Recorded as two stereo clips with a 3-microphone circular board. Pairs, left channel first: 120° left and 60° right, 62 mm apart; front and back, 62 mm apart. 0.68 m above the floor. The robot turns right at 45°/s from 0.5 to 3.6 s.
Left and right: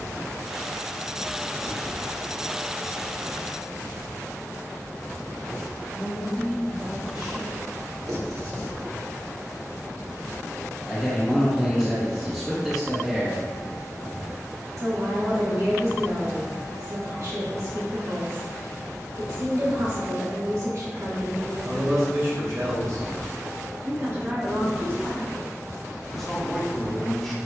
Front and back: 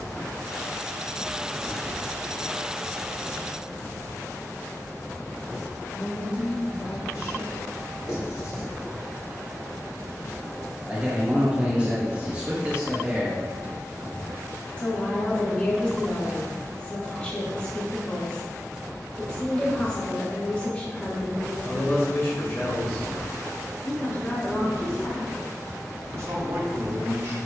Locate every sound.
5.9 s a woman speaking: 20° left, 1.7 m
8.1 s writing: 35° right, 1.1 m
10.8 s a man speaking: 155° right, 0.9 m
14.8 s a woman speaking: 65° right, 1.5 m
21.6 s a man speaking: 45° right, 1.4 m
23.8 s a woman speaking: 25° right, 1.2 m
26.1 s a man speaking: 155° right, 1.1 m